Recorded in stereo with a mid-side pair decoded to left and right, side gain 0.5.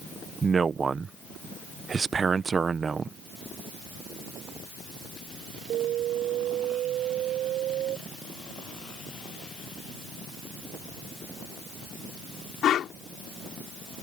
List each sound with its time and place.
0.4 s a man speaking: 35° right
5.7 s an alarm: 65° right
12.6 s a whoosh: 60° left